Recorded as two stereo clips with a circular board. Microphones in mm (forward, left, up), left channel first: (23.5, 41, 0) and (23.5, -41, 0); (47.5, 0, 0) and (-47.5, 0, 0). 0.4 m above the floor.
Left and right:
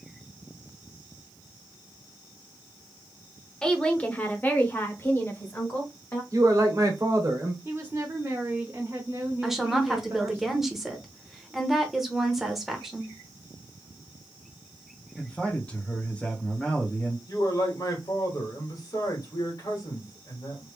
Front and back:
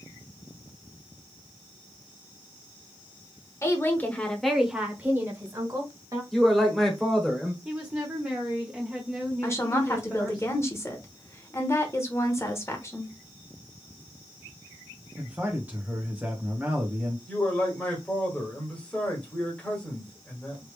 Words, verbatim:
Abe Lincoln had a very high opinion of his uncle. You are like my father. And he was never married and had no new... I shall not have to build again, she said. And that is one satisfaction. Confided to her his abnormality, and... You are like my father, and besides, we are cousins, and that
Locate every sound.
3.6 s a woman speaking: 15° left, 1.0 m; by 6.2 s 140° left, 1.5 m
6.3 s a man speaking: 85° right, 1.2 m
7.7 s a woman speaking: 115° right, 0.9 m
9.4 s a woman speaking: 10° right, 0.9 m
15.2 s a man speaking: 140° left, 1.4 m
17.3 s a man speaking: 75° left, 1.7 m